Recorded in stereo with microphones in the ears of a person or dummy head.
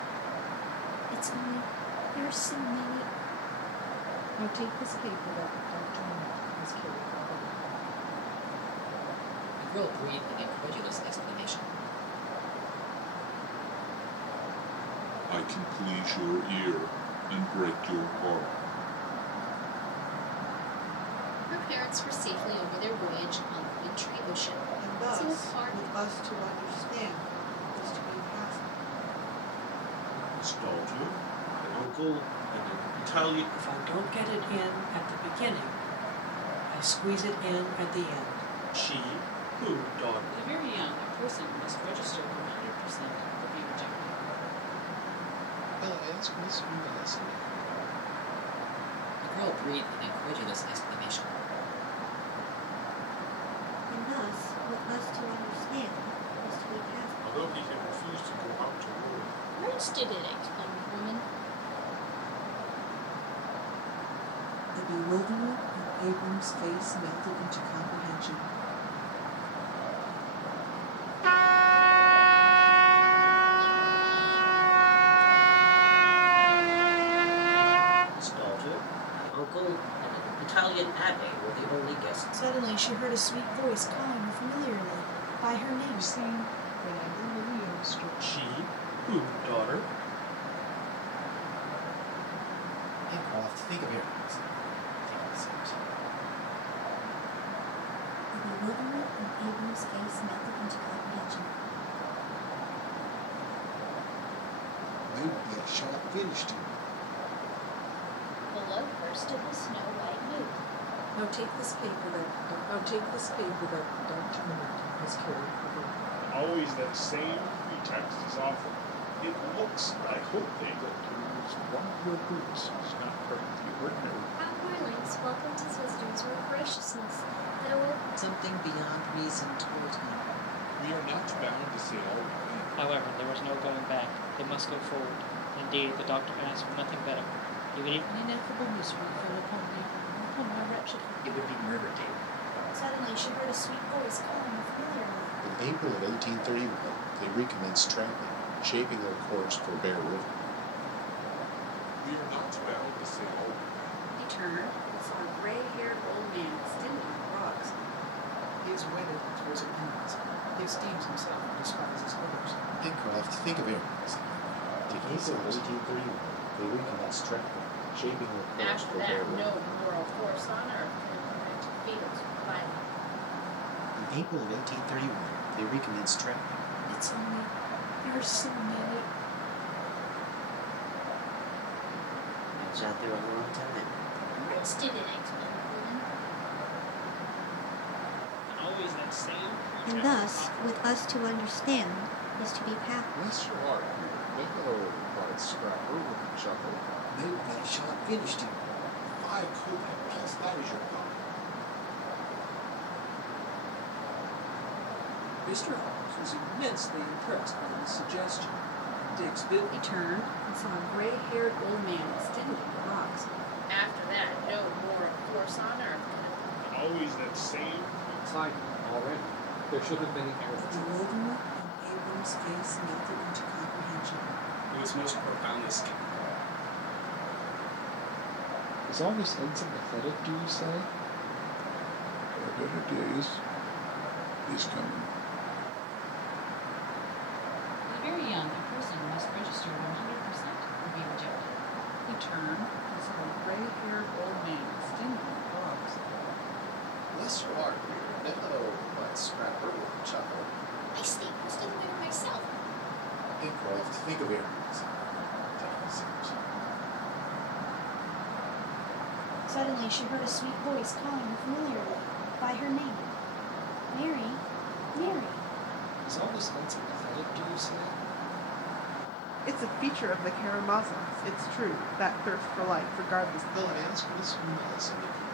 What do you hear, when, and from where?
1.1 s a woman speaking: 45° left (ahead or behind), 0.6 m
4.4 s a woman speaking: 15° left (ahead or behind), 0.5 m
9.6 s a man speaking: 85° right, 1.4 m
15.3 s a man speaking: 75° right (ahead or behind), 1.3 m
21.5 s a woman speaking: 85° right, 1.8 m
24.8 s a woman speaking: 40° right (ahead or behind), 1.8 m
30.4 s a man speaking: 60° right (ahead or behind), 1.4 m
33.5 s a woman speaking: 70° right (ahead or behind), 2.0 m
38.7 s a woman speaking: 45° right (ahead or behind), 1.6 m
40.3 s a woman speaking: 45° right (ahead or behind), 1.5 m
45.8 s a man speaking: 35° right (ahead or behind), 0.9 m
49.2 s a man speaking: 75° right (ahead or behind), 2.0 m
53.9 s a woman speaking: 45° right (ahead or behind), 1.3 m
57.2 s a man speaking: 75° right (ahead or behind), 1.9 m
59.5 s a woman speaking: 30° right (ahead or behind), 0.8 m
64.8 s a woman speaking: 40° right (ahead or behind), 0.7 m
71.2 s a trumpet: 75° right (ahead or behind), 0.8 m
78.2 s a man speaking: 70° left (ahead or behind), 0.9 m
82.3 s a woman speaking: 65° right (ahead or behind), 1.3 m
85.9 s a woman speaking: 40° left (ahead or behind), 0.9 m
88.2 s a woman speaking: 25° right (ahead or behind), 1.3 m
93.1 s a man speaking: 35° right (ahead or behind), 2.0 m
98.3 s a woman speaking: 35° right (ahead or behind), 1.9 m
105.1 s a man speaking: 15° right (ahead or behind), 0.8 m
108.5 s a woman speaking: 30° left (ahead or behind), 1.0 m
111.2 s a woman speaking: 30° right (ahead or behind), 1.1 m
112.7 s a woman speaking: 15° left (ahead or behind), 1.0 m
116.2 s a man speaking: 15° right (ahead or behind), 1.0 m
120.0 s a man speaking: 25° left (ahead or behind), 0.7 m
124.4 s a woman speaking: 85° right, 2.0 m
128.2 s a woman speaking: 75° left (ahead or behind), 0.7 m
130.8 s a man speaking: 50° left (ahead or behind), 0.7 m
132.8 s a man speaking: 35° left (ahead or behind), 0.6 m
138.1 s a woman speaking: 55° left (ahead or behind), 0.6 m
141.2 s a man speaking: 50° left (ahead or behind), 1.0 m
142.7 s a woman speaking: 30° right (ahead or behind), 1.4 m
145.4 s a man speaking: 30° right (ahead or behind), 0.8 m
152.0 s a man speaking: 70° left (ahead or behind), 0.9 m
154.2 s a woman speaking: 75° right (ahead or behind), 1.9 m
158.6 s a man speaking: 75° right (ahead or behind), 1.4 m
162.8 s a man speaking: 50° right (ahead or behind), 1.0 m
164.9 s a man speaking: 30° left (ahead or behind), 0.7 m
168.6 s a woman speaking: 80° right, 2 m
174.0 s a man speaking: 75° right (ahead or behind), 1.3 m
176.9 s a woman speaking: 55° left (ahead or behind), 1.0 m
182.6 s a man speaking: 30° right (ahead or behind), 1.0 m
184.3 s a woman speaking: 55° right (ahead or behind), 1.9 m
188.5 s a man speaking: 70° left (ahead or behind), 0.6 m
189.9 s a woman speaking: 60° left (ahead or behind), 0.6 m
193.2 s a man speaking: 35° right (ahead or behind), 0.5 m
197.1 s a man speaking: 60° left (ahead or behind), 0.8 m
199.0 s a man speaking: 45° right (ahead or behind), 1.4 m
205.4 s a woman speaking: 70° right (ahead or behind), 1.5 m
209.7 s a woman speaking: 80° right, 1.9 m
213.7 s a woman speaking: 65° right (ahead or behind), 1.5 m
216.6 s a man speaking: 50° left (ahead or behind), 0.8 m
218.2 s a man speaking: 5° left (ahead or behind), 0.6 m
220.6 s a woman speaking: 50° right (ahead or behind), 1.2 m
224.7 s a man speaking: 80° right, 1.6 m
228.9 s a man speaking: 15° right (ahead or behind), 0.5 m
232.3 s a man speaking: 10° right (ahead or behind), 1.0 m
237.9 s a woman speaking: 10° left (ahead or behind), 1.2 m
242.1 s a woman speaking: 35° left (ahead or behind), 1.0 m
247.1 s a man speaking: 55° right (ahead or behind), 1.6 m
250.9 s a woman speaking: 75° right (ahead or behind), 1.9 m
253.4 s a man speaking: 45° right (ahead or behind), 1.6 m
259.5 s a woman speaking: 20° left (ahead or behind), 0.8 m
266.1 s a man speaking: 60° right (ahead or behind), 1.4 m
269.5 s a woman speaking: 10° left (ahead or behind), 0.5 m
273.5 s a man speaking: 65° right (ahead or behind), 1.2 m